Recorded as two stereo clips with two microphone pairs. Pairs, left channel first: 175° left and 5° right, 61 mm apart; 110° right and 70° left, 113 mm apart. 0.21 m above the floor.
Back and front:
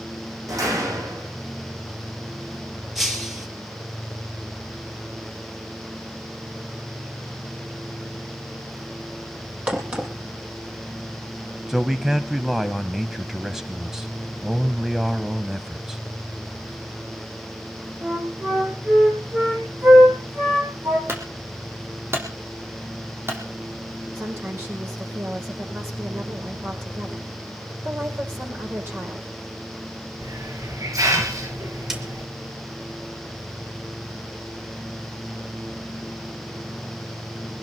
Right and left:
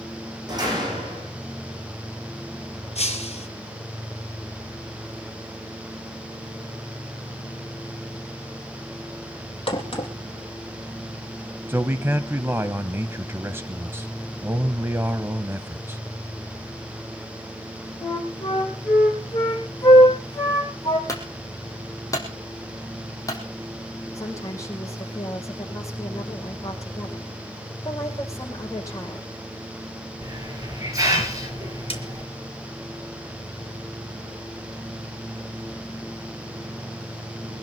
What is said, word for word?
So we can't rely on nature to rescue us, only our own efforts. Sometimes she used to feel as if it must be another life altogether, the life of some other child.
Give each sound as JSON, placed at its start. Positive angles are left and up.
{"t": 0.5, "sound": "a door slam", "azimuth_deg": 15, "distance_m": 8.5}
{"t": 3.0, "sound": "breaking glass", "azimuth_deg": -90, "distance_m": 3.0}
{"t": 9.7, "sound": "a crack", "azimuth_deg": -70, "distance_m": 4.5}
{"t": 11.7, "sound": "a man speaking", "azimuth_deg": 65, "distance_m": 1.0}
{"t": 18.0, "sound": "a flute", "azimuth_deg": -55, "distance_m": 8.5}
{"t": 21.1, "sound": "a clunk", "azimuth_deg": -50, "distance_m": 4.5}
{"t": 24.1, "sound": "a woman speaking", "azimuth_deg": -50, "distance_m": 9.0}
{"t": 30.2, "sound": "a hiss", "azimuth_deg": 10, "distance_m": 5.0}
{"t": 31.9, "sound": "a snare drum", "azimuth_deg": -85, "distance_m": 4.5}